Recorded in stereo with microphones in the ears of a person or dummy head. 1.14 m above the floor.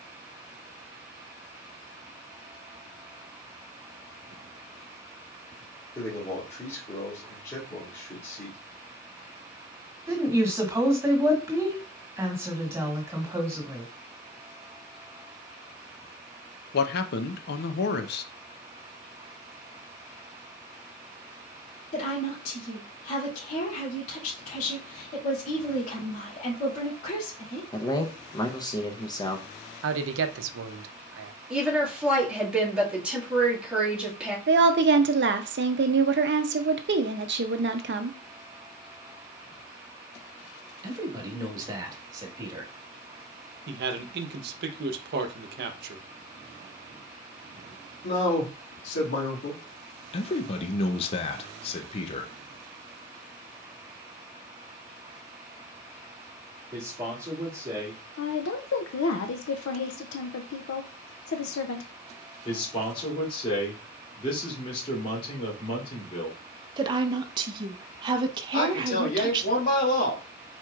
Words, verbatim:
Hitting a wall, tree squirrels and chipmunks should see. Didn't you suppose they would be? Answered Adela composedly. What happened on the Horus? Did I not to you? Have a care how you touch the treasure. It was evilly come by, and will bring a curse with it. At length Michael seated himself. How did he get this wound? Even her flight had been but the temporary courage of Pan. They all began to laugh, saying they knew what her answer would be, and that she would not come. Everybody knows that, said Peter. He had an inconspicuous part in the capture. No, said my uncle. Everybody knows that, said Peter. His sponsor would say, I don't think that is good for hasty-tempered people, said the servant. His sponsor would say, this is Mister Munting of Muntingville. Did I not to you? Have a care I can how tell you touch one by law.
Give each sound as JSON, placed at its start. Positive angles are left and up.
{"t": 6.0, "sound": "a man speaking", "side_deg": 10, "distance_m": 2.5}
{"t": 10.1, "sound": "a woman speaking", "side_deg": -15, "distance_m": 1.5}
{"t": 16.7, "sound": "a man speaking", "side_deg": 55, "distance_m": 0.6}
{"t": 21.9, "sound": "a woman speaking", "side_deg": 40, "distance_m": 2.5}
{"t": 27.7, "sound": "a man speaking", "side_deg": 25, "distance_m": 0.6}
{"t": 29.8, "sound": "a man speaking", "side_deg": -85, "distance_m": 0.6}
{"t": 31.5, "sound": "a woman speaking", "side_deg": -10, "distance_m": 2.0}
{"t": 34.5, "sound": "a woman speaking", "side_deg": -50, "distance_m": 0.6}
{"t": 40.8, "sound": "a man speaking", "side_deg": -25, "distance_m": 1.4}
{"t": 43.7, "sound": "a man speaking", "side_deg": -70, "distance_m": 0.9}
{"t": 48.0, "sound": "a man speaking", "side_deg": 70, "distance_m": 2.0}
{"t": 50.1, "sound": "a man speaking", "side_deg": 35, "distance_m": 0.6}
{"t": 56.7, "sound": "a man speaking", "side_deg": -20, "distance_m": 1.9}
{"t": 58.2, "sound": "a woman speaking", "side_deg": 75, "distance_m": 0.5}
{"t": 62.5, "sound": "a man speaking", "side_deg": 30, "distance_m": 3.0}
{"t": 66.8, "sound": "a woman speaking", "side_deg": -30, "distance_m": 0.8}
{"t": 68.5, "sound": "a man speaking", "side_deg": 50, "distance_m": 1.8}